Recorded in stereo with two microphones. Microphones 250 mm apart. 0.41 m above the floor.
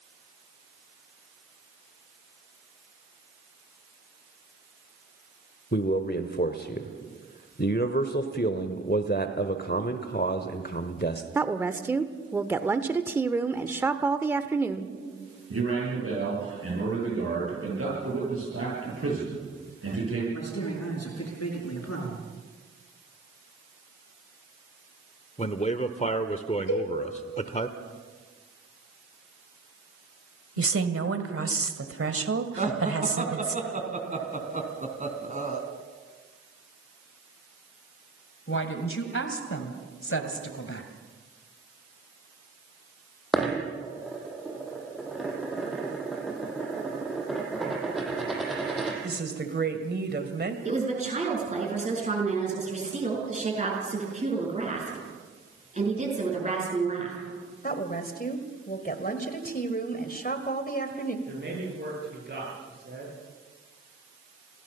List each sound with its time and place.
5.7 s a man speaking: 40° left (ahead or behind), 1.1 m
11.3 s a woman speaking: 10° right (ahead or behind), 1.0 m
15.5 s a man speaking: 65° right (ahead or behind), 9 m
20.3 s a man speaking: 80° left, 6 m
25.4 s a man speaking: 25° left (ahead or behind), 0.9 m
26.7 s a cowbell: 85° left, 5 m
30.6 s a woman speaking: 65° right (ahead or behind), 1.6 m
32.6 s laughter: 30° right (ahead or behind), 3 m
38.5 s a woman speaking: 55° left (ahead or behind), 2.5 m
43.3 s a dropped coin: centre (ahead or behind), 3.5 m
49.0 s a woman speaking: 40° right (ahead or behind), 2 m
50.6 s a woman speaking: 30° right (ahead or behind), 6 m
57.6 s a woman speaking: 35° left (ahead or behind), 2 m
61.3 s a man speaking: 40° right (ahead or behind), 8.5 m